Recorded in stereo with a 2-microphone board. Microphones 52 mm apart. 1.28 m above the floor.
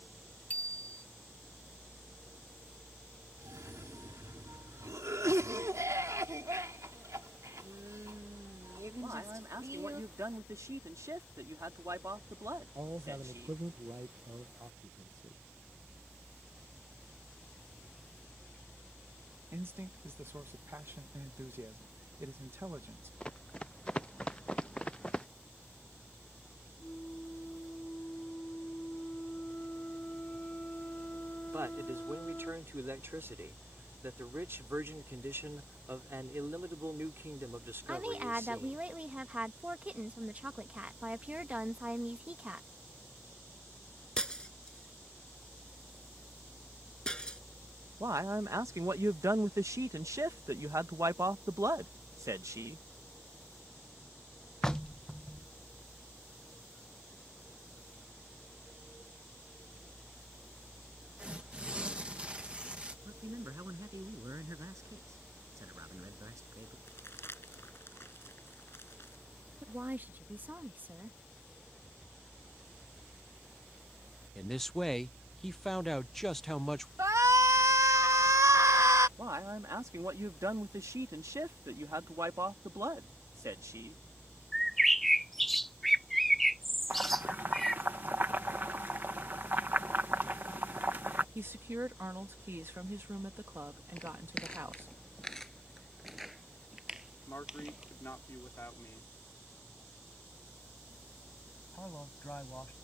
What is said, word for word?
Well, I'm asking what you've done with the sheet and shift that you had to wipe off the blood. All have an equivalent right of occupancy. Instinct is the source of passion and enthusiasm. It is intelligence. But it is when we turn to electricity that the rich virgin condition of an illimitable new kingdom of discovery is seen. I may add that we lately have had four kittens from the chocolate cat by a pure dun Siamese he-cat. Why, I'm asking what you've done with the sheet and shift that you had to wipe off the blood, said she. Remember how unhappy we were in her glass case, said a robin redbreast gravely. But why should you be sorry, sir? In this way, he found out just how much... Why, I'm asking what you've done with the sheet and shift that you had to wipe off the blood, said she. He secured Arnold's keys from his room at the club and got into the house. Marguerite could not be without me. Harloff dry washed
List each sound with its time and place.
0.5 s a bicycle bell: 30° left (ahead or behind)
3.4 s a cough: 80° right
9.0 s a man speaking: 85° right
12.8 s a man speaking: 75° right (ahead or behind)
19.5 s a man speaking: 55° right (ahead or behind)
23.2 s running footsteps: 20° left (ahead or behind); by 25.3 s 25° left (ahead or behind)
26.8 s a flute: 30° left (ahead or behind)
31.5 s a man speaking: 55° right (ahead or behind)
37.9 s a woman speaking: 25° right (ahead or behind)
44.2 s breaking glass: 20° left (ahead or behind)
48.0 s a man speaking: 75° right (ahead or behind)
54.6 s knocking: 10° left (ahead or behind)
61.2 s tearing paper: 20° right (ahead or behind)
63.0 s a man speaking: 70° right (ahead or behind)
66.9 s crumpling: 55° left (ahead or behind)
69.6 s a woman speaking: 35° right (ahead or behind)
74.3 s a man speaking: 5° left (ahead or behind)
77.0 s a shout: 75° right (ahead or behind)
79.2 s a man speaking: 80° right
84.5 s a bird: 5° left (ahead or behind)
86.9 s boiling: 35° right (ahead or behind)
91.3 s a woman speaking: 55° right (ahead or behind)
94.0 s footsteps: 25° left (ahead or behind); by 97.9 s 20° right (ahead or behind)
97.3 s a man speaking: 55° left (ahead or behind)
101.7 s a man speaking: 40° left (ahead or behind)